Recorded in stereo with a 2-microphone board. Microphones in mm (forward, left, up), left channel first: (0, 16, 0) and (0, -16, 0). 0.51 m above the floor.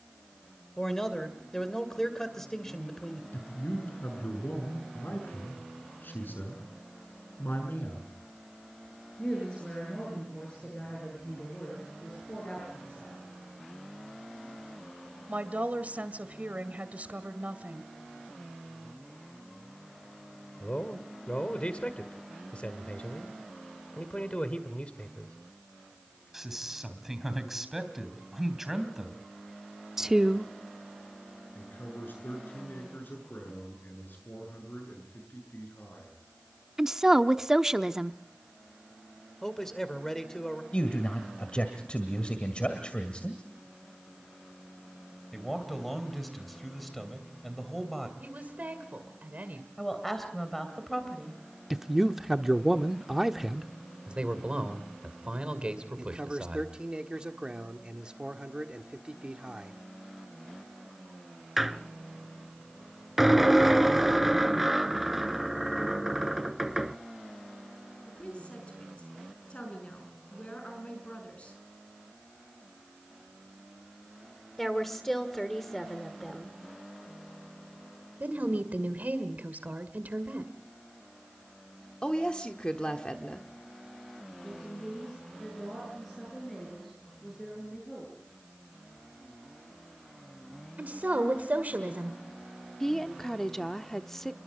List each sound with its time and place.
0.8 s a man speaking: 10° left (ahead or behind), 2.5 m
3.3 s a man speaking: 80° left, 7.5 m
9.2 s a woman speaking: 30° left (ahead or behind), 9.5 m
15.3 s a woman speaking: 50° right (ahead or behind), 1.9 m
20.6 s a man speaking: 40° left (ahead or behind), 1.7 m
26.3 s a man speaking: 10° right (ahead or behind), 2.5 m
30.0 s a woman speaking: 15° right (ahead or behind), 0.7 m
31.6 s a man speaking: 80° left, 8 m
36.8 s a woman speaking: 20° right (ahead or behind), 0.7 m
39.4 s a man speaking: 10° left (ahead or behind), 2 m
40.7 s a man speaking: 35° left (ahead or behind), 1.9 m
45.3 s a man speaking: 5° left (ahead or behind), 3 m
48.2 s a woman speaking: 55° right (ahead or behind), 2 m
49.8 s a woman speaking: 5° left (ahead or behind), 3 m
51.7 s a man speaking: 10° right (ahead or behind), 0.8 m
54.1 s a man speaking: 35° right (ahead or behind), 2.5 m
56.0 s a man speaking: 30° right (ahead or behind), 1.6 m
61.6 s a squeak: 5° right (ahead or behind), 0.6 m
68.0 s a woman speaking: 40° left (ahead or behind), 5.5 m
74.6 s a woman speaking: 10° left (ahead or behind), 1.5 m
78.2 s a woman speaking: 60° right (ahead or behind), 2 m
82.0 s a woman speaking: 30° left (ahead or behind), 1.2 m
84.4 s a woman speaking: 10° left (ahead or behind), 7 m
90.8 s a woman speaking: 60° right (ahead or behind), 1.4 m
92.8 s a woman speaking: 10° left (ahead or behind), 0.8 m